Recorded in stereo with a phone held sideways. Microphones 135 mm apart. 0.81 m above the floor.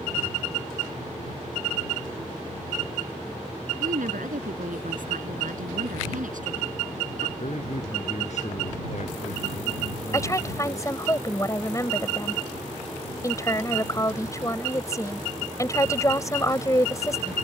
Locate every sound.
3.8 s a woman speaking: 80° right
7.4 s a man speaking: 60° left (ahead or behind)
10.1 s a woman speaking: 25° left (ahead or behind)